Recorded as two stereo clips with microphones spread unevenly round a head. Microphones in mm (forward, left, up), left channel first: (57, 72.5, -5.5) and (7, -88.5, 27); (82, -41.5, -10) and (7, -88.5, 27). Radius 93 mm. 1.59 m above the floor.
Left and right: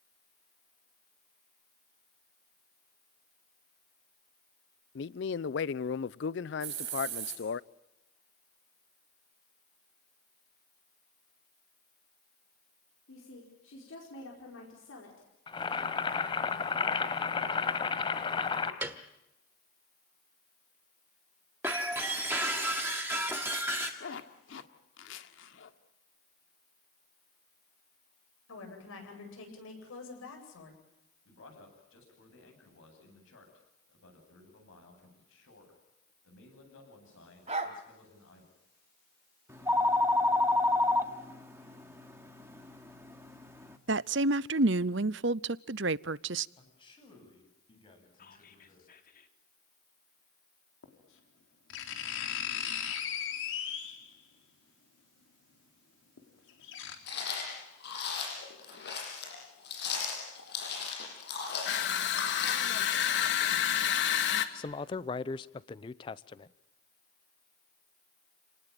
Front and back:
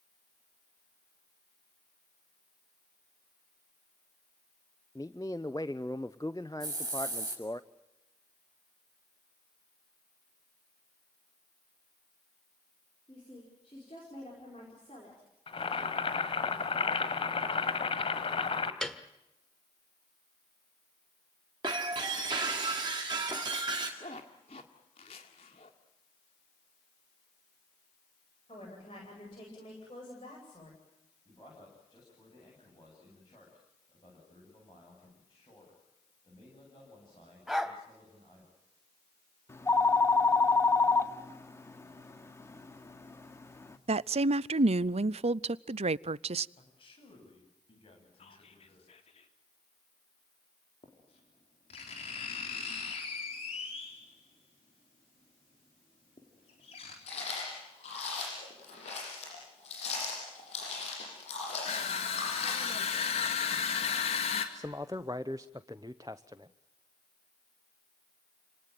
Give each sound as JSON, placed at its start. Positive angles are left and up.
{"t": 5.0, "sound": "a man speaking", "azimuth_deg": 105, "distance_m": 0.6}
{"t": 6.6, "sound": "a hiss", "azimuth_deg": -110, "distance_m": 6.0}
{"t": 13.1, "sound": "a woman speaking", "azimuth_deg": 85, "distance_m": 5.0}
{"t": 15.5, "sound": "boiling", "azimuth_deg": 10, "distance_m": 1.9}
{"t": 18.8, "sound": "a piano", "azimuth_deg": -120, "distance_m": 1.3}
{"t": 21.6, "sound": "breaking glass", "azimuth_deg": 180, "distance_m": 2.0}
{"t": 24.0, "sound": "a zipper", "azimuth_deg": 85, "distance_m": 1.7}
{"t": 28.5, "sound": "a woman speaking", "azimuth_deg": 85, "distance_m": 9.0}
{"t": 31.2, "sound": "a man speaking", "azimuth_deg": 100, "distance_m": 9.5}
{"t": 37.5, "sound": "a dog barking", "azimuth_deg": -85, "distance_m": 2.0}
{"t": 39.5, "sound": "a phone ringing", "azimuth_deg": -40, "distance_m": 1.6}
{"t": 43.9, "sound": "a woman speaking", "azimuth_deg": -140, "distance_m": 0.5}
{"t": 46.6, "sound": "a man speaking", "azimuth_deg": 10, "distance_m": 9.0}
{"t": 48.1, "sound": "whispering", "azimuth_deg": 35, "distance_m": 3.5}
{"t": 50.8, "sound": "writing", "azimuth_deg": 75, "distance_m": 3.5}
{"t": 57.1, "sound": "chewing", "azimuth_deg": 45, "distance_m": 9.0}
{"t": 61.6, "sound": "crushing", "azimuth_deg": 55, "distance_m": 2.0}
{"t": 64.5, "sound": "a man speaking", "azimuth_deg": 140, "distance_m": 0.7}